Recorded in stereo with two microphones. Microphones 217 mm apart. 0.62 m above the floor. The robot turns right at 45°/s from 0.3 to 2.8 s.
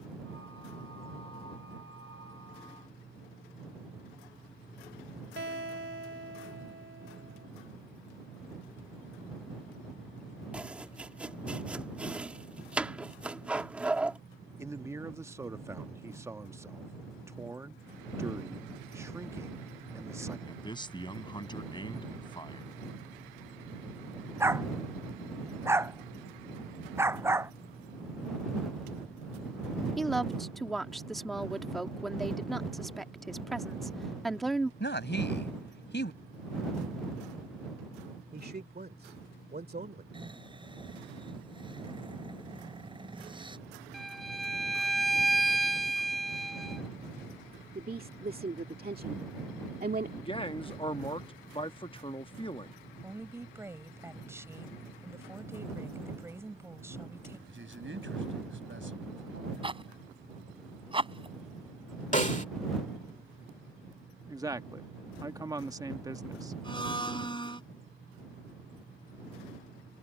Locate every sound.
5.4 s a guitar: 60° right (ahead or behind)
10.5 s chopping: 5° right (ahead or behind)
14.6 s a man speaking: 15° right (ahead or behind)
20.5 s a man speaking: 20° left (ahead or behind)
24.4 s a dog barking: 10° right (ahead or behind)
30.0 s a woman speaking: centre (ahead or behind)
34.8 s a woman speaking: 55° left (ahead or behind)
38.3 s a man speaking: 45° right (ahead or behind)
40.1 s snoring: 20° right (ahead or behind)
43.9 s a violin: centre (ahead or behind)
47.8 s a woman speaking: 45° right (ahead or behind)
50.2 s a man speaking: 25° left (ahead or behind)
53.0 s a woman speaking: 10° right (ahead or behind)
57.5 s a man speaking: 60° right (ahead or behind)
59.6 s a zipper: 25° right (ahead or behind)
62.1 s a snare drum: 35° left (ahead or behind)
64.3 s a woman speaking: 15° right (ahead or behind)
66.6 s a blender: 20° left (ahead or behind)